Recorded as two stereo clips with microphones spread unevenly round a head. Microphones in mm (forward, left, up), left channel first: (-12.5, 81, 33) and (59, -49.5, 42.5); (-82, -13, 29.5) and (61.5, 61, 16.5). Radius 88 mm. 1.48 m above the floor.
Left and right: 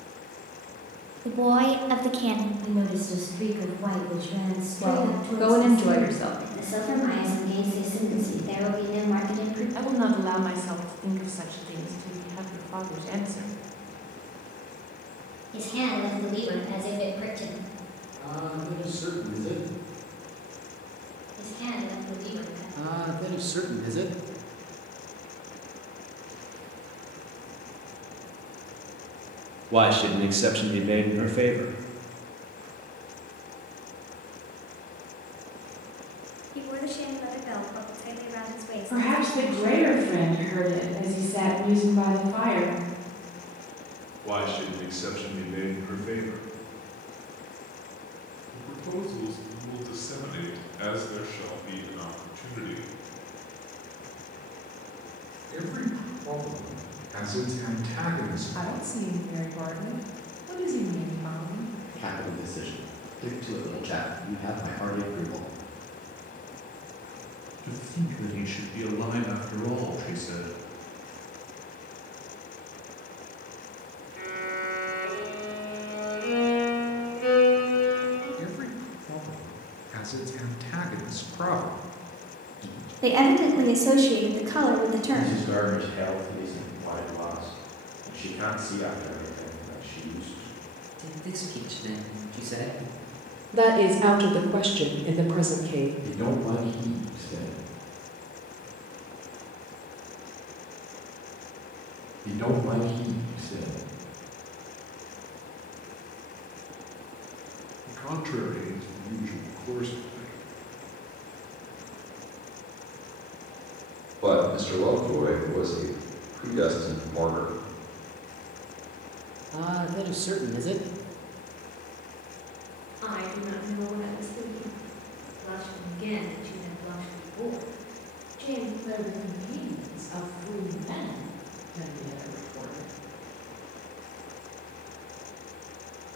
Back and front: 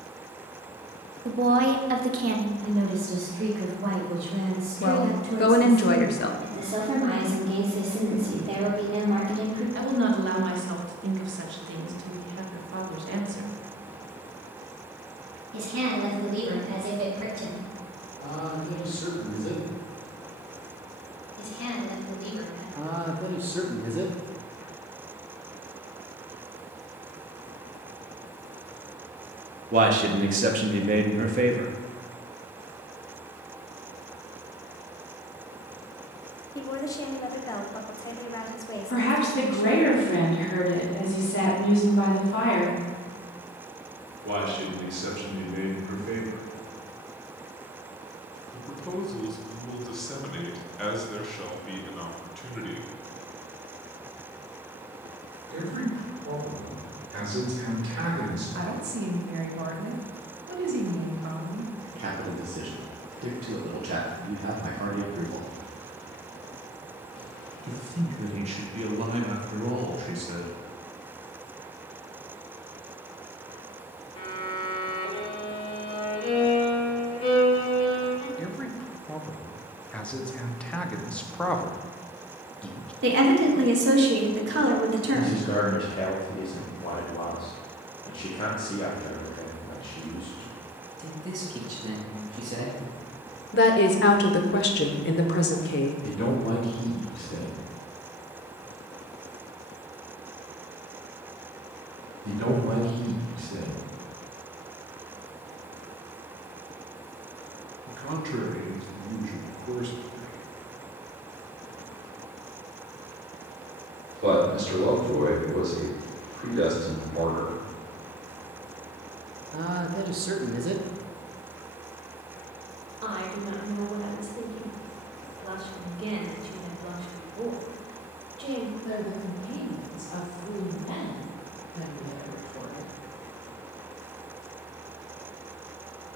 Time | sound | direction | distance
1.2 | a woman speaking | 15° right | 0.8 m
2.6 | a woman speaking | 15° left | 2.5 m
4.8 | a woman speaking | straight behind | 0.8 m
6.4 | a woman speaking | 75° left | 1.5 m
9.8 | a woman speaking | 15° left | 1.2 m
15.5 | a woman speaking | 55° left | 1.5 m
18.2 | a man speaking | 175° left | 3 m
21.4 | a woman speaking | 170° right | 2 m
22.8 | a man speaking | 50° right | 0.6 m
29.7 | a man speaking | 20° right | 0.8 m
36.5 | a woman speaking | 135° left | 1.0 m
38.9 | a woman speaking | 175° right | 1.4 m
44.2 | a man speaking | 35° left | 2 m
48.5 | a man speaking | 120° left | 1.0 m
55.5 | a man speaking | straight ahead | 3 m
58.5 | a woman speaking | 50° left | 1.4 m
61.8 | a man speaking | 55° left | 0.9 m
67.6 | a man speaking | 80° left | 1.0 m
74.2 | a violin | 150° left | 1.4 m
78.4 | a man speaking | 125° left | 0.8 m
83.0 | a woman speaking | 5° left | 1.2 m
85.1 | a man speaking | 145° left | 1.0 m
91.0 | a man speaking | 30° right | 1.9 m
93.5 | a woman speaking | 120° right | 0.8 m
96.0 | a man speaking | 175° left | 2.5 m
102.2 | a man speaking | 15° left | 3 m
107.9 | a man speaking | 35° left | 1.3 m
114.2 | a man speaking | 5° right | 2.5 m
119.5 | a man speaking | 15° right | 0.6 m
123.0 | a woman speaking | 90° left | 1.6 m
128.8 | a woman speaking | 150° left | 1.7 m